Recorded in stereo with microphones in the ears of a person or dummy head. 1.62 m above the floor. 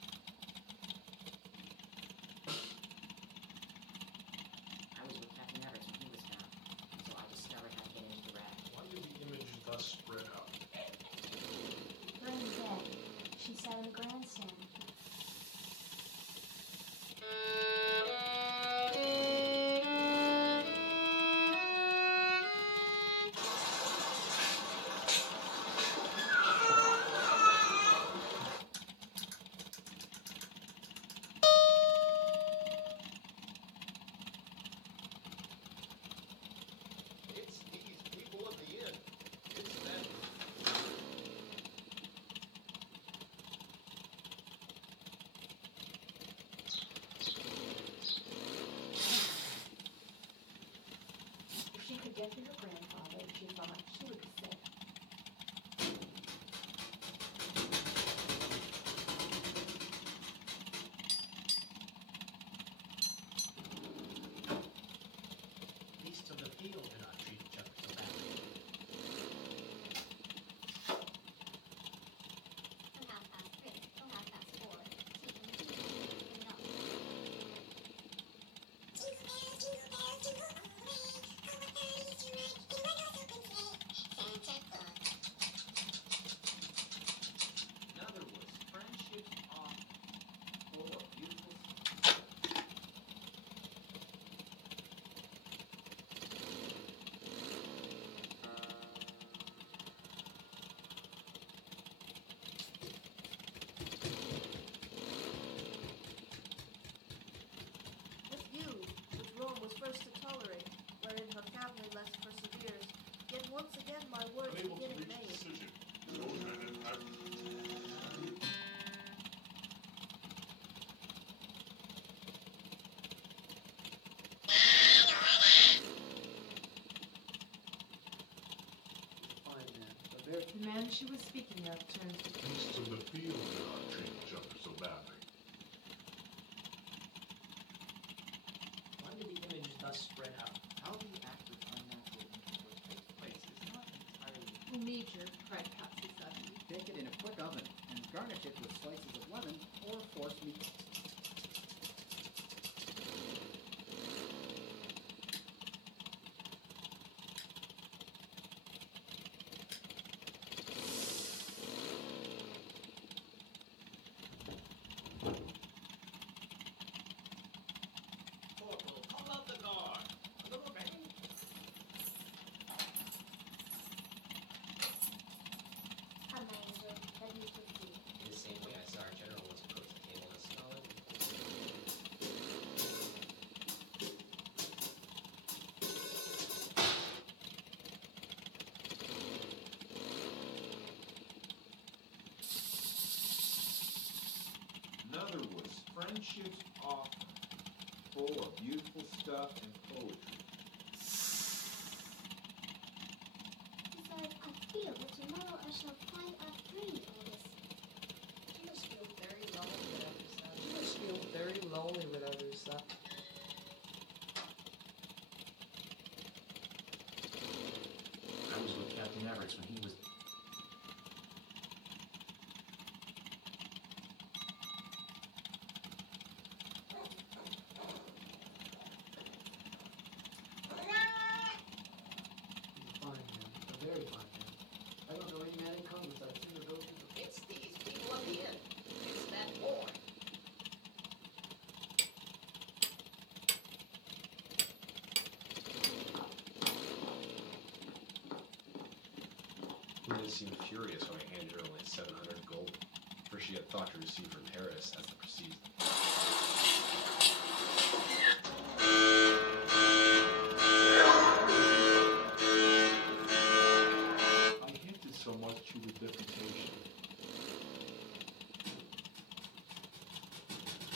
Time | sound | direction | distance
2.5 | a snare drum | 15° right (ahead or behind) | 0.9 m
4.9 | a man speaking | 15° right (ahead or behind) | 2.5 m
8.7 | a man speaking | 55° left (ahead or behind) | 1.2 m
10.7 | laughter | centre (ahead or behind) | 1.5 m
12.2 | a woman speaking | 5° right (ahead or behind) | 1.1 m
14.9 | a running tap | 50° right (ahead or behind) | 2 m
17.2 | a violin | 35° right (ahead or behind) | 2.5 m
23.4 | a baby crying | 10° right (ahead or behind) | 1.0 m
28.7 | cutlery clinking | 20° right (ahead or behind) | 1.3 m
31.4 | a guitar | 50° left (ahead or behind) | 0.6 m
37.3 | a man speaking | 25° right (ahead or behind) | 3 m
40.1 | a crack | centre (ahead or behind) | 0.9 m
46.7 | a bird | 30° left (ahead or behind) | 2.0 m
49.0 | a zipper | 20° right (ahead or behind) | 3 m
51.7 | a woman speaking | 40° right (ahead or behind) | 3 m
55.8 | a thud | 35° left (ahead or behind) | 1.6 m
61.1 | tapping | 20° right (ahead or behind) | 1.2 m
63.6 | a sliding door | 55° right (ahead or behind) | 2 m
66.0 | a man speaking | 65° left (ahead or behind) | 1.4 m
69.9 | chopping | 45° right (ahead or behind) | 3 m
73.0 | a woman speaking | 40° right (ahead or behind) | 2.5 m
79.0 | singing | 35° left (ahead or behind) | 0.9 m
85.0 | scissors | 60° right (ahead or behind) | 1.8 m
87.8 | a man speaking | 35° right (ahead or behind) | 2 m
91.8 | tape being pulled | 30° left (ahead or behind) | 0.6 m
98.4 | a piano | 50° right (ahead or behind) | 0.8 m
102.6 | tape being pulled | 40° left (ahead or behind) | 1.8 m
108.3 | a woman speaking | 10° right (ahead or behind) | 0.8 m
114.5 | a man speaking | 35° right (ahead or behind) | 2.5 m
116.1 | a guitar | 40° right (ahead or behind) | 2 m
118.4 | a guitar | 65° left (ahead or behind) | 1.1 m
124.5 | a shout | 45° left (ahead or behind) | 0.5 m
129.2 | a man speaking | 45° right (ahead or behind) | 0.7 m
130.5 | a woman speaking | centre (ahead or behind) | 1.6 m
132.4 | a man speaking | 5° right (ahead or behind) | 1.0 m
139.0 | a man speaking | 30° right (ahead or behind) | 1.9 m
140.8 | a man speaking | 5° left (ahead or behind) | 1.3 m
144.7 | a woman speaking | 50° right (ahead or behind) | 2 m
146.7 | a man speaking | centre (ahead or behind) | 0.6 m
150.6 | scissors | 35° right (ahead or behind) | 1.8 m
155.3 | scissors | 55° left (ahead or behind) | 1.7 m
160.7 | a whoosh | 35° right (ahead or behind) | 0.8 m
164.3 | breathing | 50° left (ahead or behind) | 1.2 m
168.6 | a man speaking | 50° right (ahead or behind) | 1.2 m
171.3 | keys jangling | 45° right (ahead or behind) | 0.9 m
176.3 | a woman speaking | 10° left (ahead or behind) | 1.3 m
178.2 | a man speaking | 45° right (ahead or behind) | 2.5 m
181.2 | a snare drum | 45° left (ahead or behind) | 1.2 m
186.8 | a gunshot | 55° right (ahead or behind) | 0.8 m
192.4 | a rattle | 35° right (ahead or behind) | 0.8 m
195.0 | a man speaking | 35° left (ahead or behind) | 0.9 m
200.9 | a whoosh | 60° right (ahead or behind) | 0.5 m
203.9 | a woman speaking | 15° right (ahead or behind) | 2 m
208.5 | a woman speaking | 25° right (ahead or behind) | 2.5 m
210.6 | a woman speaking | 25° left (ahead or behind) | 0.9 m
212.9 | a clunk | 20° right (ahead or behind) | 3 m
218.5 | a man speaking | 15° right (ahead or behind) | 2.5 m
220.0 | a clink | 35° right (ahead or behind) | 2.5 m
226.9 | a cat meowing | 45° right (ahead or behind) | 1.3 m
232.8 | a man speaking | 40° right (ahead or behind) | 1.7 m
237.2 | a man speaking | 40° right (ahead or behind) | 2.5 m
242.0 | hammering | 30° right (ahead or behind) | 0.7 m
246.1 | tapping | 60° left (ahead or behind) | 0.8 m
250.1 | a man speaking | 15° right (ahead or behind) | 1.0 m
255.8 | a baby crying | 40° left (ahead or behind) | 0.8 m
258.4 | an alarm | 55° left (ahead or behind) | 1.6 m
264.6 | a man speaking | 40° right (ahead or behind) | 0.9 m
268.6 | a thud | 40° right (ahead or behind) | 2.5 m